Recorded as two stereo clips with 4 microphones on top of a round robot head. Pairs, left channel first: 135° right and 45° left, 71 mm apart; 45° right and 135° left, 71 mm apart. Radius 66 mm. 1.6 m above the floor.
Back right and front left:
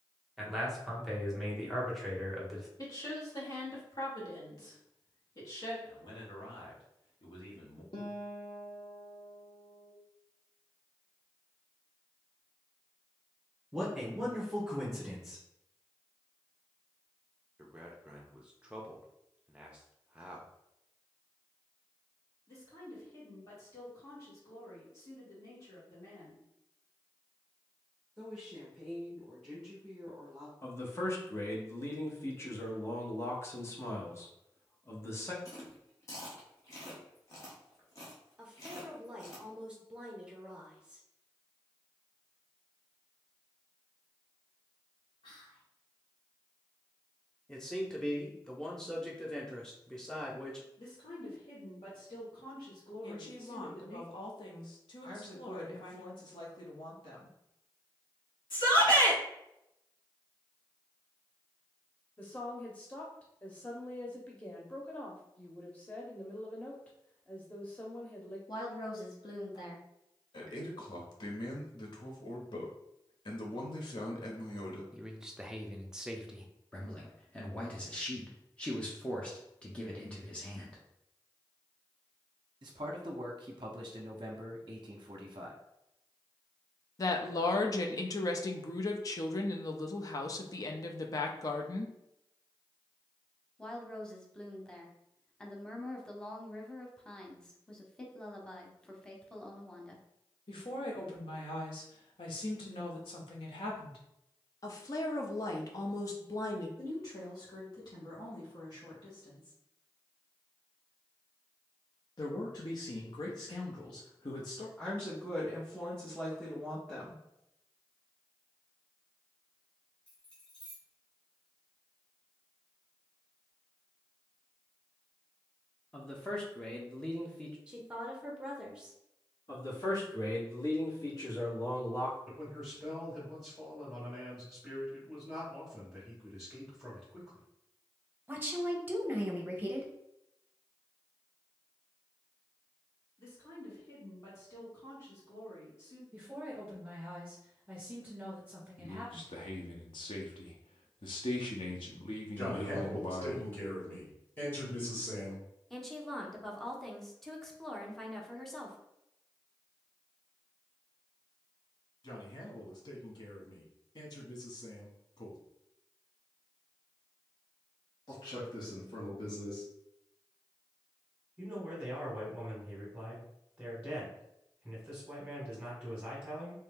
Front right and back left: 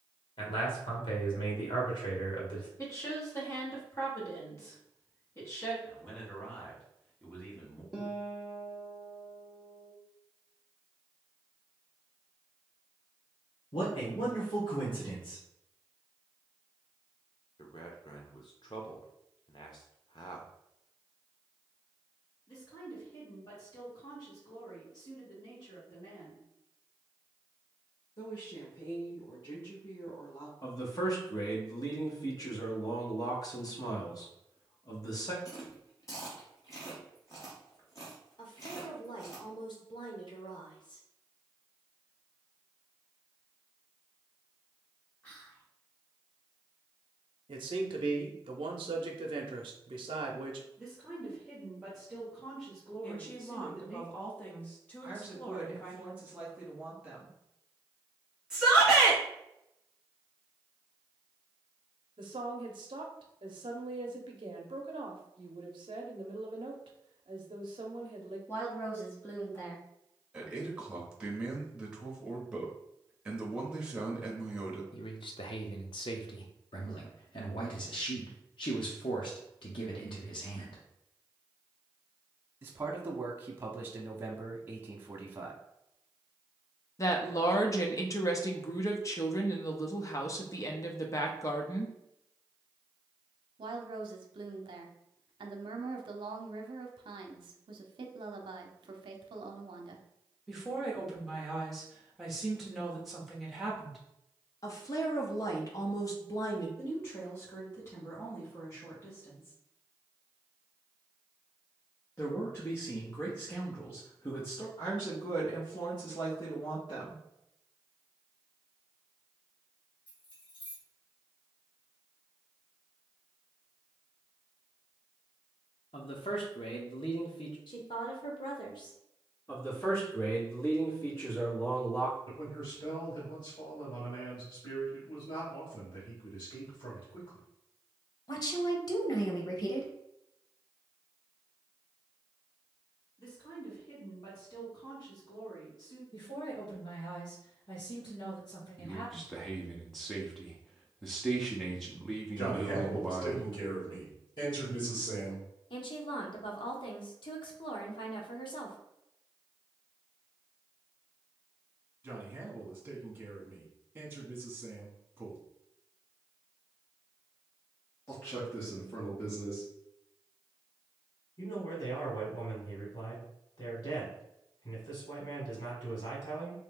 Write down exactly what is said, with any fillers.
At last Pompey is made the arbitrator of the It shows the hand of Providence. It shows. And when it arrived, it was even more. What a wonderful coincidence. The red friend was troubled and asked how. This kind of hidden but still conscious glory suited the nature of the man. So is champagne or ginger beer or lager. Of the first grade, the leading features are long locks and smiles. Of the second, a flare of light almost blinded her eyes. It seemed to be the one subject of interest, beside which this kind of hidden but still conscious glory. And she longed above all things to explore good if anyone is likely to want them. Stop it! The song had stopped as suddenly as it began, broken off, you would have said, in the middle of a note, as though someone had licked. Wild roses bloomed there. At eight o'clock they manned the twelve-oared boat, and the one they found at Myoda. He reached the haven in safety, trembling and white as a sheet. She was forced to give it into his hand. Is part of the work he published in November eighteen forty-five. That large and interesting brood of children in the little house at the end of the back garden? Wild roses bloomed there, and the murmur of the long river of pines was a fit lullaby for faithful Onawandah. Before I opened my eyes, I seemed to know that something had happened. A flare of light almost blinded. The new trail skirted the timber only for a short distance. There were to be seen great scoundrels who had stored arms of good, and Florence is likely to want them. Of the first grade, the leading feature. She thought of her brothers. Of the first grade, the leading features are long locked. But when her spell had once fallen on a man's spirit, it was not often that he could escape from it quickly. What shall I do? Naomi repeated. This kind of hidden but still conscious glory soon. Before I opened my eyes, I seemed to know that something had happened. Reached the haven in safety. The station agent leaving Johnny Hannibal was taking care of me, answered Missus Sam. And she longed above all things to explore and find out for herself. Johnny Hannibal was taking care of me, answered Missus Sam coldly. I'll chuck this infernal business. You know where they are, white woman, he replied. They are dead, and if this white man does not do as I tell him,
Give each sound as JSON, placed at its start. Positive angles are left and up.
{"t": 0.4, "sound": "a man speaking", "azimuth_deg": -45, "distance_m": 1.4}
{"t": 2.8, "sound": "a woman speaking", "azimuth_deg": -100, "distance_m": 1.7}
{"t": 5.8, "sound": "a man speaking", "azimuth_deg": -120, "distance_m": 1.3}
{"t": 7.9, "sound": "a guitar", "azimuth_deg": -140, "distance_m": 0.9}
{"t": 13.7, "sound": "a man speaking", "azimuth_deg": -40, "distance_m": 0.8}
{"t": 17.6, "sound": "a man speaking", "azimuth_deg": -25, "distance_m": 0.5}
{"t": 22.5, "sound": "a woman speaking", "azimuth_deg": -85, "distance_m": 2.0}
{"t": 28.2, "sound": "a woman speaking", "azimuth_deg": -40, "distance_m": 1.0}
{"t": 30.6, "sound": "a man speaking", "azimuth_deg": -80, "distance_m": 1.0}
{"t": 35.5, "sound": "chewing", "azimuth_deg": -95, "distance_m": 0.7}
{"t": 38.4, "sound": "a woman speaking", "azimuth_deg": -30, "distance_m": 0.7}
{"t": 45.2, "sound": "whispering", "azimuth_deg": -120, "distance_m": 1.7}
{"t": 47.5, "sound": "a man speaking", "azimuth_deg": 145, "distance_m": 0.6}
{"t": 50.8, "sound": "a woman speaking", "azimuth_deg": -140, "distance_m": 1.2}
{"t": 53.0, "sound": "a woman speaking", "azimuth_deg": -120, "distance_m": 0.9}
{"t": 55.0, "sound": "a woman speaking", "azimuth_deg": -155, "distance_m": 1.4}
{"t": 58.5, "sound": "a shout", "azimuth_deg": -145, "distance_m": 2.0}
{"t": 62.2, "sound": "a woman speaking", "azimuth_deg": 155, "distance_m": 0.6}
{"t": 68.5, "sound": "a woman speaking", "azimuth_deg": -110, "distance_m": 0.9}
{"t": 70.3, "sound": "a man speaking", "azimuth_deg": -150, "distance_m": 1.1}
{"t": 74.9, "sound": "a man speaking", "azimuth_deg": -35, "distance_m": 0.5}
{"t": 76.7, "sound": "a man speaking", "azimuth_deg": -60, "distance_m": 0.7}
{"t": 82.6, "sound": "a man speaking", "azimuth_deg": 70, "distance_m": 0.6}
{"t": 87.0, "sound": "a woman speaking", "azimuth_deg": -95, "distance_m": 0.6}
{"t": 93.6, "sound": "a woman speaking", "azimuth_deg": 145, "distance_m": 0.7}
{"t": 100.5, "sound": "a woman speaking", "azimuth_deg": -135, "distance_m": 1.0}
{"t": 104.6, "sound": "a woman speaking", "azimuth_deg": -95, "distance_m": 0.7}
{"t": 106.8, "sound": "a woman speaking", "azimuth_deg": -105, "distance_m": 1.8}
{"t": 112.2, "sound": "a man speaking", "azimuth_deg": -105, "distance_m": 0.7}
{"t": 114.8, "sound": "a woman speaking", "azimuth_deg": -65, "distance_m": 1.1}
{"t": 120.1, "sound": "keys jangling", "azimuth_deg": -60, "distance_m": 1.0}
{"t": 125.9, "sound": "a man speaking", "azimuth_deg": -55, "distance_m": 0.6}
{"t": 127.7, "sound": "a woman speaking", "azimuth_deg": -30, "distance_m": 0.7}
{"t": 129.5, "sound": "a man speaking", "azimuth_deg": -100, "distance_m": 2.0}
{"t": 132.3, "sound": "a man speaking", "azimuth_deg": -40, "distance_m": 1.3}
{"t": 138.3, "sound": "a woman speaking", "azimuth_deg": -15, "distance_m": 0.9}
{"t": 143.2, "sound": "a woman speaking", "azimuth_deg": -85, "distance_m": 1.9}
{"t": 146.1, "sound": "a woman speaking", "azimuth_deg": -25, "distance_m": 1.6}
{"t": 148.8, "sound": "a man speaking", "azimuth_deg": -135, "distance_m": 0.6}
{"t": 152.4, "sound": "a man speaking", "azimuth_deg": -70, "distance_m": 1.8}
{"t": 155.7, "sound": "a woman speaking", "azimuth_deg": -50, "distance_m": 0.8}
{"t": 162.0, "sound": "a man speaking", "azimuth_deg": -160, "distance_m": 1.2}
{"t": 168.1, "sound": "a man speaking", "azimuth_deg": -105, "distance_m": 1.3}
{"t": 171.4, "sound": "a man speaking", "azimuth_deg": -30, "distance_m": 1.5}